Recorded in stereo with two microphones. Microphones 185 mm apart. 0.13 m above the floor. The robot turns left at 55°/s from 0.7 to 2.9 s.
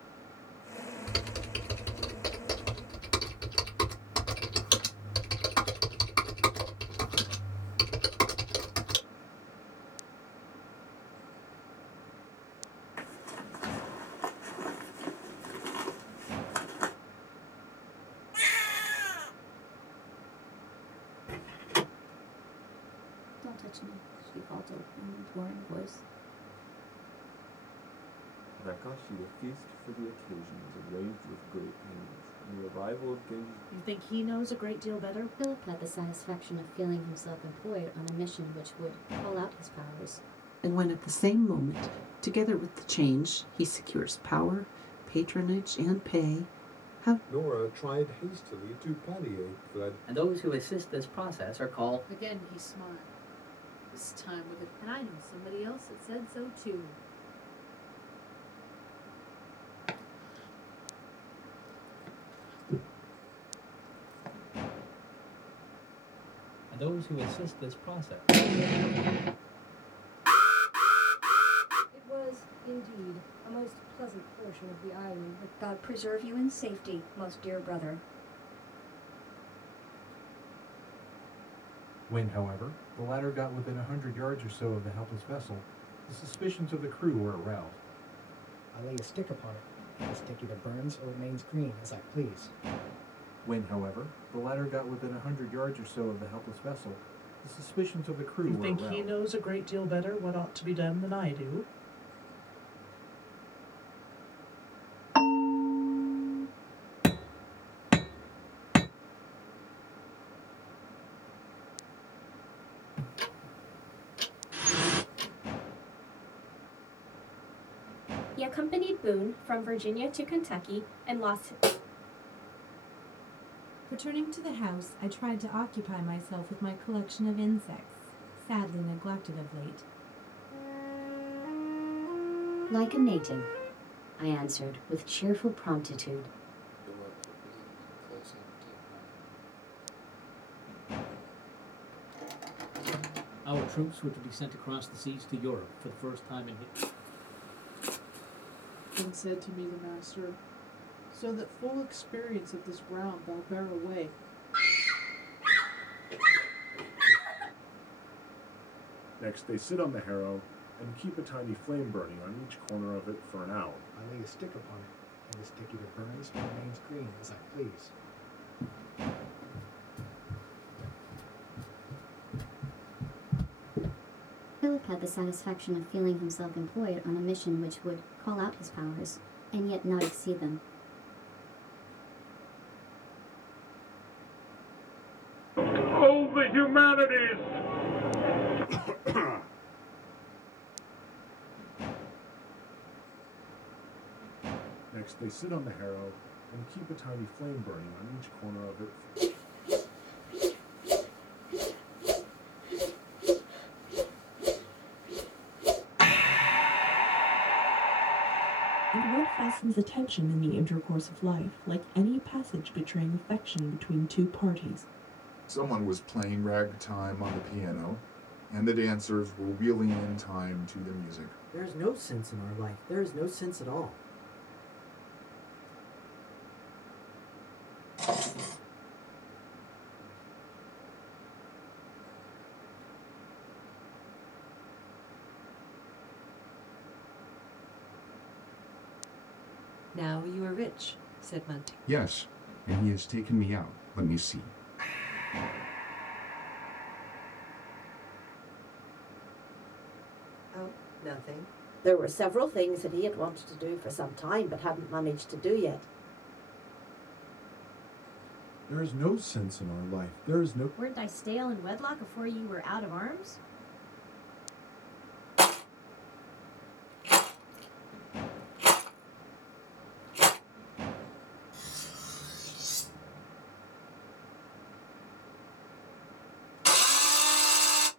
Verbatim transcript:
Don't touch me, she called her in an imploring voice. Rekha, she refused for the occasion, was arranged with great pains, and the arrival of Genji... You think he knows a great deal better? Philip had the satisfaction of feeling himself employed on a mission which would call out his powers. And when at the same moment, together with the change, he secures power, patronage, and pay, how... Nora tried hastily to palliate that... And those who assist this process are called... Again he smiled. This time with it. And I know somebody else that said so too. And those who assist this process. It was, indeed, a most pleasant portion of the island. God preserve you in safety, most dear brother. When, however, the latter got within a hundred yards or so of the helpless vessel, the suspicions of the crew were aroused. I lay a stick upon it. The stick either burns or remains green, as I please. When, however, the latter got within a hundred yards or so of the helpless vessel, the suspicions of the crew were aroused. You think he knows a great deal better what ought to be done than I do? He accompanied Boone from Virginia to Kentucky and lost his... Returning to the house, I tried to occupy myself with my collection of insects, sadly neglected of late. Like a native, I answered with cheerful promptitude. Our troops were to be sent across the seas to Europe for the first time in history. Then said to me the master, so that full experience of this ground thou bear away. Next they sit on the harrow and keep a tiny flame burning on each corner of it for an hour. I lay a stick upon it, and the stick either burns or remains green, as I please. Philip had the satisfaction of feeling himself employed on a mission which would call out his powers, and yet not exceed them. Oh, the humanities! Next, they sit on the harrow and keep a tiny flame burning on each corner of it. And what fastens attention in the intercourse of life, like any passage betraying affection between two parties? Someone was playing ragtime on the piano, and the dancers were wheeling in time to the music. There is no sense in our life. There is no sense at all. Now you are rich, said Monty. Yes, and he has taken me out. Let me see. Oh, nothing. There were several things that he had wanted to do for some time, but hadn't managed to do yet. There is no sense in our life. There is no... Weren't I stale in wedlock before you were out of arms?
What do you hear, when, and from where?
1.1 s typing on a keyboard: 5° right (ahead or behind), 1.4 m; by 9.0 s 25° left (ahead or behind), 1.4 m
13.0 s a zipper: 15° left (ahead or behind), 0.7 m
18.3 s a baby crying: 15° left (ahead or behind), 1.7 m
21.3 s a door slam: 15° right (ahead or behind), 1.3 m
23.4 s a woman speaking: 20° right (ahead or behind), 1.2 m
28.6 s a man speaking: 15° right (ahead or behind), 1.1 m
33.7 s a woman speaking: 15° left (ahead or behind), 1.2 m
35.4 s a woman speaking: 25° right (ahead or behind), 1.6 m
40.6 s a woman speaking: 15° left (ahead or behind), 1.1 m
47.3 s a man speaking: 10° left (ahead or behind), 1.6 m
50.1 s a man speaking: 10° right (ahead or behind), 1.5 m
52.1 s a woman speaking: 20° left (ahead or behind), 2 m
54.8 s a woman speaking: 10° left (ahead or behind), 1.2 m
59.9 s chopping: 5° right (ahead or behind), 0.8 m
66.7 s a man speaking: 40° left (ahead or behind), 1.4 m
68.3 s a gunshot: 50° right (ahead or behind), 0.7 m
70.3 s an alarm: 10° right (ahead or behind), 1.9 m
71.9 s a woman speaking: 30° left (ahead or behind), 1.6 m
75.6 s a woman speaking: 5° left (ahead or behind), 1.5 m
82.1 s a man speaking: 10° left (ahead or behind), 2 m
88.7 s a man speaking: 35° left (ahead or behind), 1.7 m
93.5 s a man speaking: 15° right (ahead or behind), 1.1 m
98.5 s a woman speaking: 5° right (ahead or behind), 1.6 m
105.2 s a bell: 15° right (ahead or behind), 1.3 m
107.0 s hammering: 5° left (ahead or behind), 1.2 m
113.0 s ticking: 50° left (ahead or behind), 1.1 m
114.5 s dripping: 10° right (ahead or behind), 0.7 m
118.4 s a woman speaking: 5° left (ahead or behind), 1.7 m
121.6 s a snare drum: 20° left (ahead or behind), 1.6 m
123.9 s a woman speaking: 30° right (ahead or behind), 1.2 m
130.5 s a flute: 25° left (ahead or behind), 1.9 m
132.7 s a woman speaking: 5° right (ahead or behind), 1.5 m
136.9 s a microwave: 25° right (ahead or behind), 0.9 m
143.4 s a man speaking: 20° right (ahead or behind), 1.3 m
146.8 s chopping: 10° left (ahead or behind), 0.6 m
149.0 s a woman speaking: 15° left (ahead or behind), 1.4 m
154.5 s a scream: 10° right (ahead or behind), 1.6 m
159.2 s a man speaking: 10° left (ahead or behind), 1.3 m
163.9 s a man speaking: 5° left (ahead or behind), 1.6 m
168.6 s a cupboard door: 25° left (ahead or behind), 0.6 m
174.6 s a woman speaking: 15° right (ahead or behind), 1.7 m
180.0 s a snare drum: 75° left (ahead or behind), 0.6 m
185.6 s a shout: 15° left (ahead or behind), 1.2 m
188.7 s a cough: 15° left (ahead or behind), 1.2 m
194.9 s a man speaking: 20° left (ahead or behind), 2 m
199.2 s a whoosh: 30° right (ahead or behind), 1.3 m
206.0 s breathing: 30° left (ahead or behind), 0.5 m
208.9 s a woman speaking: 35° left (ahead or behind), 1.8 m
215.5 s a man speaking: 15° left (ahead or behind), 1.1 m
221.5 s a man speaking: 20° left (ahead or behind), 2 m
228.0 s a drawer: 30° right (ahead or behind), 1.7 m
239.9 s a woman speaking: centre (ahead or behind), 1.2 m
241.9 s a man speaking: 15° left (ahead or behind), 1.4 m
244.8 s breathing: 10° right (ahead or behind), 1.4 m
250.5 s a man speaking: 5° right (ahead or behind), 1.9 m
251.8 s a woman speaking: 10° left (ahead or behind), 1.7 m
258.7 s a man speaking: 25° left (ahead or behind), 1.8 m
260.8 s a woman speaking: 20° left (ahead or behind), 1.2 m
265.4 s a rattle: 35° right (ahead or behind), 0.7 m
271.5 s cutlery clinking: 20° left (ahead or behind), 1.3 m
276.6 s a drill: 35° left (ahead or behind), 1.5 m